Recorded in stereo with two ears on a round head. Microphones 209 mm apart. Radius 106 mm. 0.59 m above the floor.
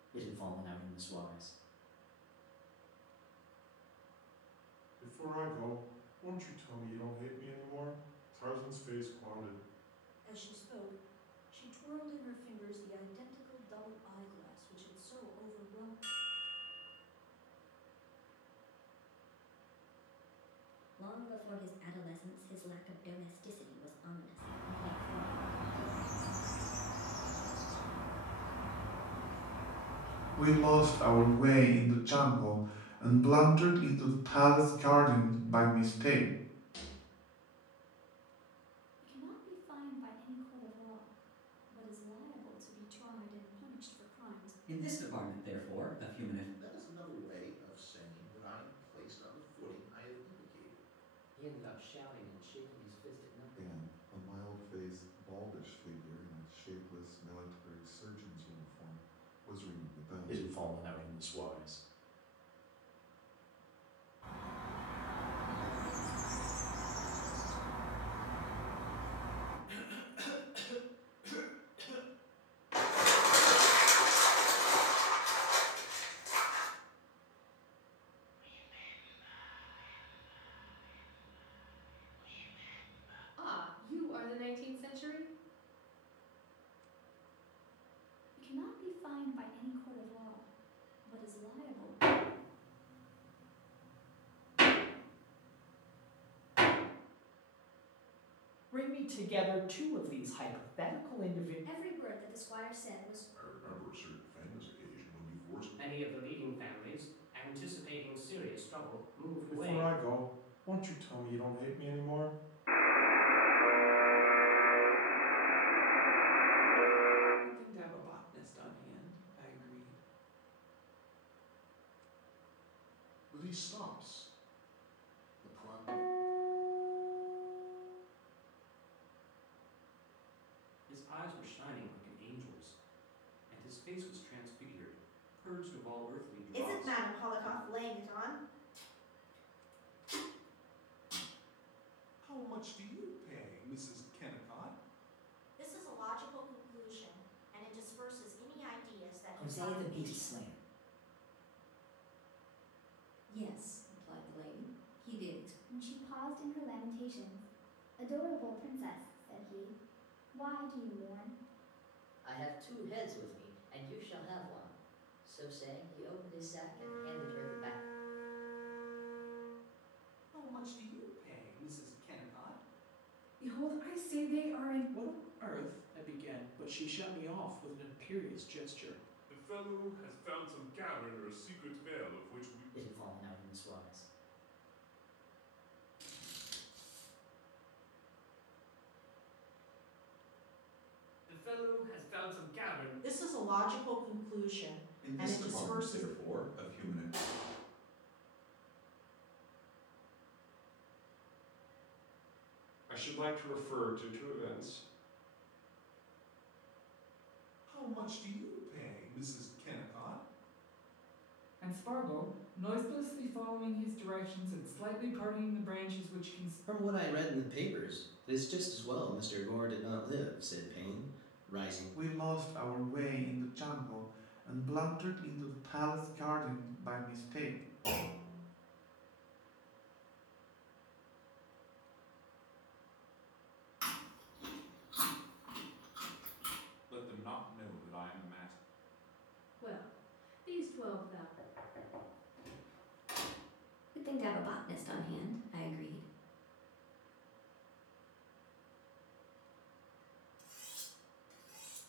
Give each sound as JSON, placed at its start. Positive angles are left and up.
{"t": 0.1, "sound": "a man speaking", "side_deg": 20, "distance_m": 0.7}
{"t": 5.0, "sound": "a man speaking", "side_deg": -30, "distance_m": 1.8}
{"t": 10.2, "sound": "a woman speaking", "side_deg": 5, "distance_m": 1.7}
{"t": 16.0, "sound": "a chime", "side_deg": -10, "distance_m": 0.7}
{"t": 21.0, "sound": "a woman speaking", "side_deg": 35, "distance_m": 0.7}
{"t": 24.4, "sound": "a bird", "side_deg": 75, "distance_m": 1.2}
{"t": 30.4, "sound": "a man speaking", "side_deg": 15, "distance_m": 1.0}
{"t": 36.7, "sound": "a rattle", "side_deg": 50, "distance_m": 0.6}
{"t": 39.0, "sound": "a woman speaking", "side_deg": -25, "distance_m": 0.6}
{"t": 44.7, "sound": "a man speaking", "side_deg": -35, "distance_m": 1.9}
{"t": 46.6, "sound": "a man speaking", "side_deg": -40, "distance_m": 1.5}
{"t": 51.4, "sound": "a man speaking", "side_deg": -20, "distance_m": 1.2}
{"t": 53.5, "sound": "a man speaking", "side_deg": -5, "distance_m": 1.9}
{"t": 60.3, "sound": "a man speaking", "side_deg": -5, "distance_m": 1.8}
{"t": 64.2, "sound": "a bird", "side_deg": 20, "distance_m": 1.3}
{"t": 69.7, "sound": "a cough", "side_deg": 25, "distance_m": 0.8}
{"t": 72.7, "sound": "crushing", "side_deg": 30, "distance_m": 0.6}
{"t": 78.0, "sound": "whispering", "side_deg": 10, "distance_m": 0.6}
{"t": 83.4, "sound": "a woman speaking", "side_deg": -35, "distance_m": 1.1}
{"t": 88.4, "sound": "a woman speaking", "side_deg": 0, "distance_m": 0.7}
{"t": 92.0, "sound": "hammering", "side_deg": -65, "distance_m": 0.8}
{"t": 98.7, "sound": "a man speaking", "side_deg": 5, "distance_m": 0.6}
{"t": 101.7, "sound": "a woman speaking", "side_deg": 35, "distance_m": 0.9}
{"t": 103.3, "sound": "a man speaking", "side_deg": -5, "distance_m": 2.0}
{"t": 105.8, "sound": "a man speaking", "side_deg": -20, "distance_m": 1.7}
{"t": 109.5, "sound": "a man speaking", "side_deg": 20, "distance_m": 0.6}
{"t": 112.7, "sound": "a buzzer", "side_deg": 65, "distance_m": 0.8}
{"t": 117.4, "sound": "a woman speaking", "side_deg": 0, "distance_m": 1.3}
{"t": 123.3, "sound": "a man speaking", "side_deg": 5, "distance_m": 0.6}
{"t": 125.9, "sound": "a guitar", "side_deg": -10, "distance_m": 0.7}
{"t": 130.9, "sound": "a man speaking", "side_deg": -30, "distance_m": 1.1}
{"t": 136.5, "sound": "a woman speaking", "side_deg": 20, "distance_m": 0.9}
{"t": 138.7, "sound": "tape being pulled", "side_deg": 20, "distance_m": 1.2}
{"t": 142.2, "sound": "a man speaking", "side_deg": 0, "distance_m": 0.6}
{"t": 145.6, "sound": "a woman speaking", "side_deg": -30, "distance_m": 1.0}
{"t": 149.4, "sound": "a man speaking", "side_deg": -10, "distance_m": 1.4}
{"t": 153.3, "sound": "a woman speaking", "side_deg": -25, "distance_m": 1.0}
{"t": 155.7, "sound": "a woman speaking", "side_deg": 10, "distance_m": 1.3}
{"t": 162.2, "sound": "a man speaking", "side_deg": 0, "distance_m": 1.9}
{"t": 166.7, "sound": "a flute", "side_deg": -30, "distance_m": 0.9}
{"t": 170.3, "sound": "a man speaking", "side_deg": 5, "distance_m": 1.3}
{"t": 173.4, "sound": "a woman speaking", "side_deg": -35, "distance_m": 1.3}
{"t": 174.9, "sound": "a woman speaking", "side_deg": -40, "distance_m": 0.8}
{"t": 179.3, "sound": "a man speaking", "side_deg": -5, "distance_m": 2.0}
{"t": 182.7, "sound": "a man speaking", "side_deg": 45, "distance_m": 1.3}
{"t": 186.0, "sound": "scissors", "side_deg": -65, "distance_m": 0.7}
{"t": 191.3, "sound": "a man speaking", "side_deg": 10, "distance_m": 1.9}
{"t": 193.0, "sound": "a woman speaking", "side_deg": -25, "distance_m": 0.6}
{"t": 195.0, "sound": "a man speaking", "side_deg": -15, "distance_m": 1.5}
{"t": 197.1, "sound": "a gunshot", "side_deg": -30, "distance_m": 1.2}
{"t": 202.9, "sound": "a man speaking", "side_deg": 20, "distance_m": 1.0}
{"t": 207.7, "sound": "a man speaking", "side_deg": -30, "distance_m": 0.8}
{"t": 211.6, "sound": "a man speaking", "side_deg": -15, "distance_m": 1.3}
{"t": 216.7, "sound": "a man speaking", "side_deg": -20, "distance_m": 0.6}
{"t": 221.9, "sound": "a man speaking", "side_deg": -15, "distance_m": 0.6}
{"t": 227.8, "sound": "a clunk", "side_deg": 15, "distance_m": 0.9}
{"t": 233.8, "sound": "chewing", "side_deg": -10, "distance_m": 1.4}
{"t": 236.9, "sound": "a man speaking", "side_deg": 0, "distance_m": 0.6}
{"t": 239.6, "sound": "a woman speaking", "side_deg": 35, "distance_m": 0.8}
{"t": 241.4, "sound": "knocking", "side_deg": 45, "distance_m": 1.1}
{"t": 243.9, "sound": "a woman speaking", "side_deg": 45, "distance_m": 0.9}
{"t": 250.4, "sound": "cutlery clinking", "side_deg": -20, "distance_m": 1.0}